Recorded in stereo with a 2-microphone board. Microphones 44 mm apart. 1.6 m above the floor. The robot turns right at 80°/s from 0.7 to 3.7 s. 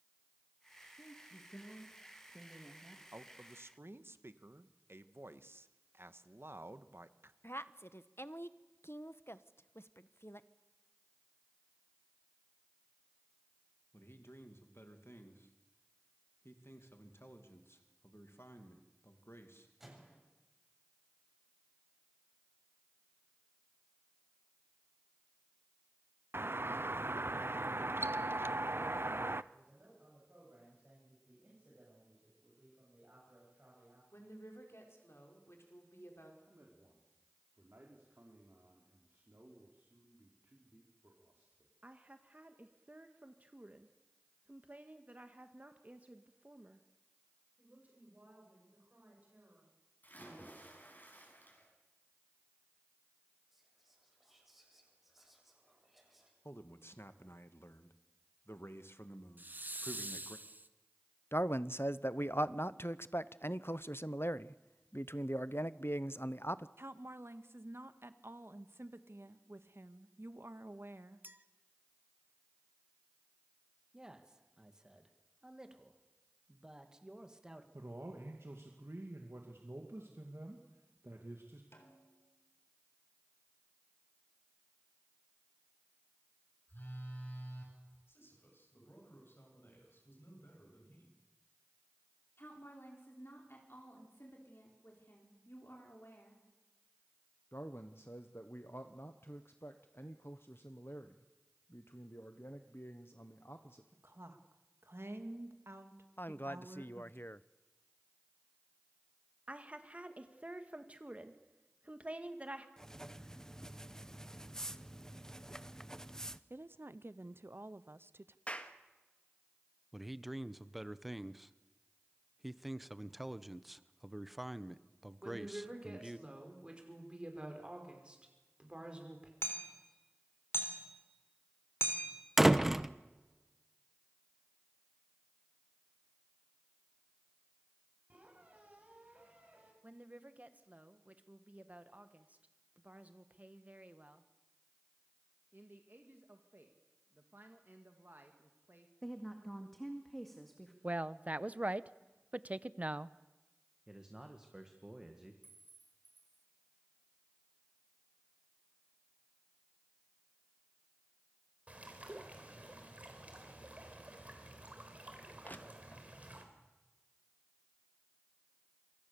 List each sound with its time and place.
1.0 s a woman speaking: 55° left, 2.5 m; by 3.0 s 140° right, 2.5 m
3.1 s a man speaking: 120° right, 1.2 m; by 7.3 s 75° right, 1.2 m
7.4 s a woman speaking: 70° left (ahead or behind), 0.9 m
13.9 s a man speaking: 75° left (ahead or behind), 2.5 m
19.8 s a microwave: 10° right (ahead or behind), 7 m
26.3 s a doorbell: 65° right (ahead or behind), 0.5 m
29.5 s a man speaking: 45° right (ahead or behind), 10 m
34.1 s a woman speaking: 80° left, 5.5 m
36.4 s a man speaking: 65° right (ahead or behind), 4 m
41.8 s a woman speaking: 35° right (ahead or behind), 1.3 m
47.6 s a woman speaking: 35° right (ahead or behind), 8 m
50.0 s a splash: 50° left (ahead or behind), 6.5 m
53.5 s whispering: 5° right (ahead or behind), 8 m
56.5 s a man speaking: 70° left (ahead or behind), 1.6 m
59.4 s a hiss: 45° right (ahead or behind), 1.1 m
61.3 s a man speaking: 65° left (ahead or behind), 0.7 m
66.8 s a woman speaking: 70° right (ahead or behind), 1.4 m
71.2 s a clink: 45° right (ahead or behind), 0.9 m
73.9 s a man speaking: 15° right (ahead or behind), 2.5 m
77.7 s a man speaking: 80° right, 2.5 m
81.7 s a snare drum: 75° left (ahead or behind), 4 m
86.7 s a phone buzzing: 55° left (ahead or behind), 9.5 m
88.1 s a man speaking: 65° left (ahead or behind), 9.5 m
92.4 s a woman speaking: 65° left (ahead or behind), 4 m
97.5 s a man speaking: 65° left (ahead or behind), 1.2 m
103.9 s a woman speaking: 75° right (ahead or behind), 2.5 m
106.2 s a man speaking: 55° left (ahead or behind), 0.7 m
109.5 s a woman speaking: 30° right (ahead or behind), 2 m
112.8 s writing: 15° left (ahead or behind), 0.7 m
116.5 s a woman speaking: 65° right (ahead or behind), 0.8 m
118.5 s a clap: 30° left (ahead or behind), 1.6 m
119.9 s a man speaking: 5° right (ahead or behind), 1.0 m
125.2 s a woman speaking: 25° right (ahead or behind), 5.5 m
129.4 s hammering: 65° left (ahead or behind), 4 m
132.4 s a door slam: 5° right (ahead or behind), 0.8 m
138.1 s a squeak: 40° right (ahead or behind), 7 m
139.8 s a woman speaking: 35° right (ahead or behind), 1.8 m
145.5 s a man speaking: 55° right (ahead or behind), 2.0 m
149.0 s a woman speaking: 5° left (ahead or behind), 2 m
150.8 s a woman speaking: 35° right (ahead or behind), 0.8 m
153.9 s a man speaking: 15° right (ahead or behind), 1.8 m
155.4 s a clink: 45° right (ahead or behind), 3.5 m
161.7 s a bird: 35° right (ahead or behind), 3.5 m
165.4 s crushing: 45° left (ahead or behind), 1.0 m